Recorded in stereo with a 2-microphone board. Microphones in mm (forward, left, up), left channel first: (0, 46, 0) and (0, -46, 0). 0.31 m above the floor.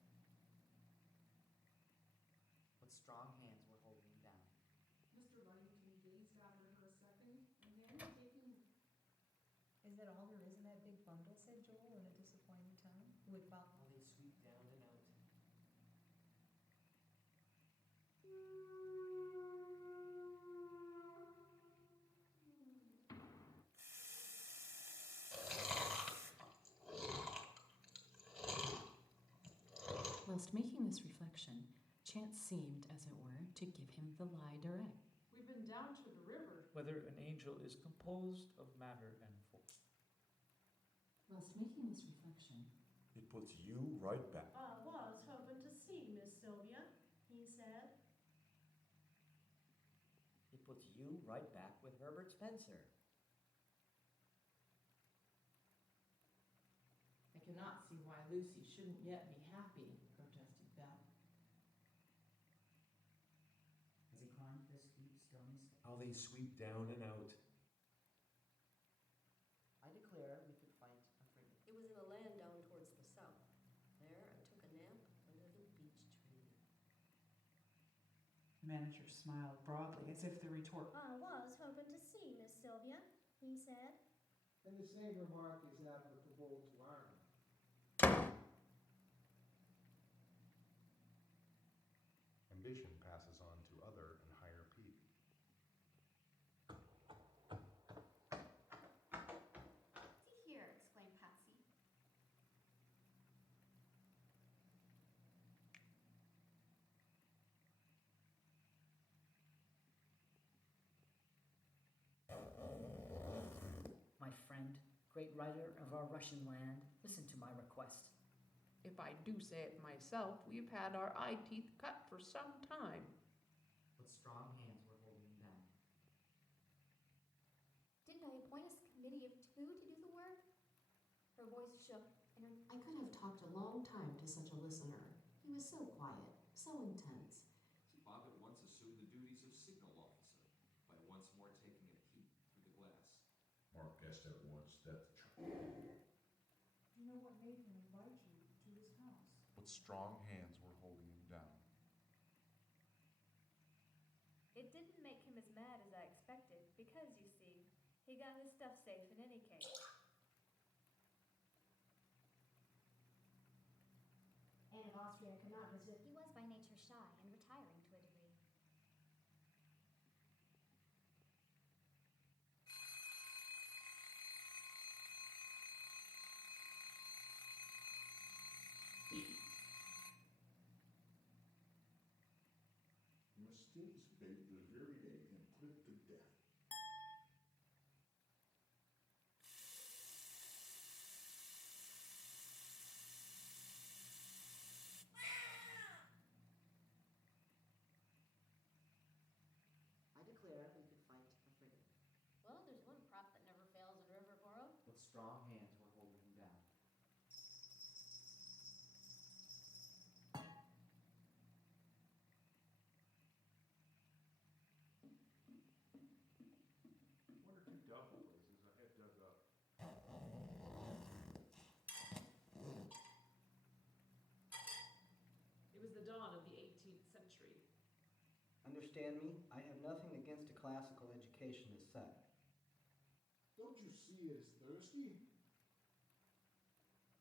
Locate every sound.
2.8 s a man speaking: 40° left (ahead or behind), 1.2 m
5.1 s a woman speaking: 65° right (ahead or behind), 4 m
7.6 s a microwave: 20° right (ahead or behind), 0.7 m
9.8 s a woman speaking: 25° right (ahead or behind), 1.7 m
13.7 s a man speaking: 25° right (ahead or behind), 3 m
18.2 s a clunk: 35° left (ahead or behind), 0.5 m
23.7 s a running tap: 30° right (ahead or behind), 0.8 m
25.3 s chewing: 5° right (ahead or behind), 2 m
30.3 s a woman speaking: 5° right (ahead or behind), 0.9 m
35.3 s a woman speaking: 45° left (ahead or behind), 1.9 m
36.7 s a man speaking: centre (ahead or behind), 1.1 m
39.7 s a pop: 25° right (ahead or behind), 4 m
41.3 s a woman speaking: 55° right (ahead or behind), 4 m
43.1 s a man speaking: 30° right (ahead or behind), 0.9 m
44.5 s a woman speaking: 20° right (ahead or behind), 2 m
50.5 s a man speaking: 20° left (ahead or behind), 1.0 m
57.3 s a woman speaking: 15° right (ahead or behind), 5.5 m
64.1 s a man speaking: 35° left (ahead or behind), 4.5 m
65.8 s a man speaking: 25° left (ahead or behind), 1.3 m
69.8 s a man speaking: 25° right (ahead or behind), 1.4 m
71.7 s a woman speaking: centre (ahead or behind), 1.8 m
78.6 s a woman speaking: 30° right (ahead or behind), 2 m
80.9 s a woman speaking: 35° left (ahead or behind), 1.1 m
84.6 s a man speaking: 75° right (ahead or behind), 4 m
88.0 s a door slam: 20° left (ahead or behind), 0.6 m
92.5 s a man speaking: 35° left (ahead or behind), 1.2 m
96.7 s running footsteps: 55° right (ahead or behind), 1.0 m; by 100.1 s 15° right (ahead or behind), 3.5 m
100.2 s a woman speaking: 30° right (ahead or behind), 1.9 m
105.7 s a finger snap: 10° left (ahead or behind), 0.7 m
112.3 s a zipper: 25° left (ahead or behind), 1.0 m
114.2 s a man speaking: 15° left (ahead or behind), 1.1 m
118.8 s a woman speaking: 5° left (ahead or behind), 0.9 m
124.0 s a man speaking: 30° left (ahead or behind), 4 m
128.1 s a woman speaking: 30° left (ahead or behind), 1.4 m
132.7 s a woman speaking: 35° left (ahead or behind), 2 m
138.1 s a man speaking: 25° left (ahead or behind), 3 m
143.7 s a man speaking: 30° left (ahead or behind), 5.5 m
145.4 s breathing: 5° left (ahead or behind), 5 m
146.9 s a woman speaking: 30° left (ahead or behind), 5 m
149.6 s a man speaking: 5° left (ahead or behind), 1.0 m
154.6 s a woman speaking: 20° left (ahead or behind), 1.0 m
159.6 s dripping: 20° left (ahead or behind), 5.5 m
164.7 s a woman speaking: 45° left (ahead or behind), 2 m
166.0 s a woman speaking: 10° right (ahead or behind), 1.4 m
172.7 s a phone ringing: 50° left (ahead or behind), 0.8 m
179.1 s whispering: 50° right (ahead or behind), 5 m
183.3 s a man speaking: 10° right (ahead or behind), 5.5 m
186.7 s a clink: 20° left (ahead or behind), 1.7 m
189.4 s a running tap: 5° right (ahead or behind), 0.5 m
195.1 s a baby crying: 35° right (ahead or behind), 5 m
200.2 s a man speaking: 50° right (ahead or behind), 2.5 m
202.4 s a woman speaking: 15° left (ahead or behind), 1.2 m
204.9 s a man speaking: 5° left (ahead or behind), 4 m
207.3 s a bell: 70° right (ahead or behind), 2.5 m
210.3 s a thud: 50° right (ahead or behind), 0.7 m
215.0 s footsteps: 5° right (ahead or behind), 2.5 m; by 218.3 s 30° left (ahead or behind), 3 m
217.4 s a man speaking: 65° right (ahead or behind), 3 m
219.8 s a zipper: 10° left (ahead or behind), 0.8 m
221.9 s cutlery clinking: 20° right (ahead or behind), 2.5 m
225.7 s a woman speaking: 5° left (ahead or behind), 3 m
228.6 s a man speaking: 10° left (ahead or behind), 1.5 m
233.6 s a man speaking: 70° right (ahead or behind), 5 m